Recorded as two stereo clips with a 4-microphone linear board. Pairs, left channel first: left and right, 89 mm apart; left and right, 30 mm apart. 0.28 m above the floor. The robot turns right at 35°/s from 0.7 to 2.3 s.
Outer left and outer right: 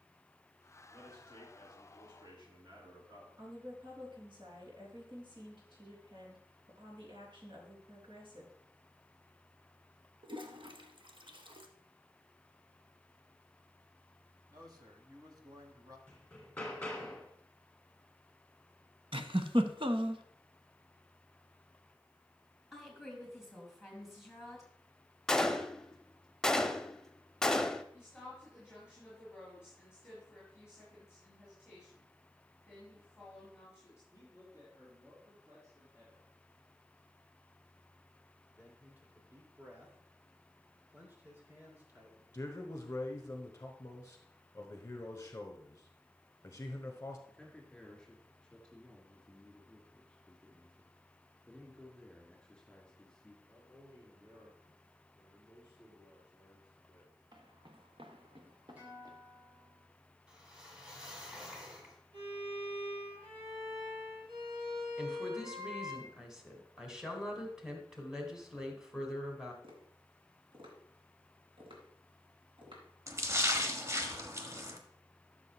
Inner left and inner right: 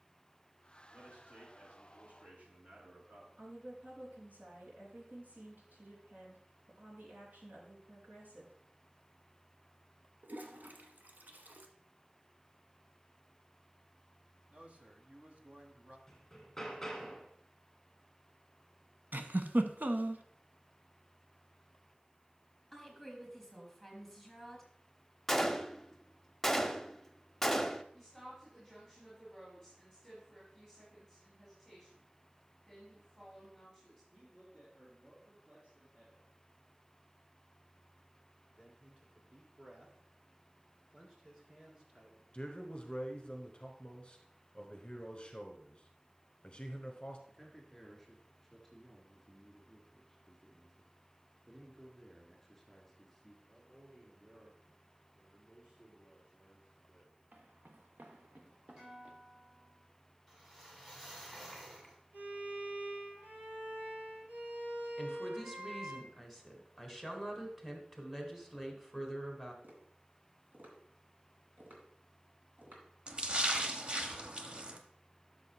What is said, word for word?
Let us take as an illustration the matter of how... On the Republican side, everything seemed to depend upon the action of the progressive. No, sir. He was going to rock. I agree with his old friend, Mister Gerard. He stopped at the junction of the roads and stood for a few seconds in hesitation. Then he followed Malchus. He looked at her, no reflection at all. Then he took a deep breath, clenched his hands tightly. Deirdre was raised on the topmost of the hero's shoulders, and she and her foster... Every parish shall to young with the need of riches, was the answer. Let him go there and exercise his seat. Not only in Europe, but in most of the world. And for this reason, I said, I shall not attempt to legislate further about it.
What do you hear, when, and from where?
0.9 s a man speaking: 110° right, 4 m; by 3.3 s 60° right, 4 m
3.4 s a woman speaking: 65° right (ahead or behind), 3.5 m
10.2 s a toilet flushing: 70° right (ahead or behind), 1.0 m
14.5 s a man speaking: 45° right (ahead or behind), 1.4 m
16.1 s hammering: 10° left (ahead or behind), 2 m
19.1 s a giggle: 75° right (ahead or behind), 0.6 m
22.7 s a woman speaking: 5° right (ahead or behind), 3.5 m
25.3 s a gunshot: 5° left (ahead or behind), 0.5 m
27.9 s a woman speaking: 10° right (ahead or behind), 5 m
34.1 s a man speaking: 35° right (ahead or behind), 3 m
38.5 s a man speaking: 25° right (ahead or behind), 3 m
42.3 s a man speaking: 25° left (ahead or behind), 1.2 m
47.3 s a man speaking: 5° left (ahead or behind), 4.5 m
53.5 s a man speaking: 35° right (ahead or behind), 5 m
57.3 s footsteps: 55° right (ahead or behind), 1.4 m; by 59.2 s 40° right (ahead or behind), 1.9 m
58.8 s a guitar: 20° right (ahead or behind), 6 m
60.3 s a whoosh: 10° right (ahead or behind), 1.8 m
62.1 s a violin: 80° right, 4.5 m
65.0 s a woman speaking: 10° right (ahead or behind), 1.9 m
69.6 s tapping: 65° right (ahead or behind), 2.5 m
73.1 s a splash: 35° right (ahead or behind), 1.0 m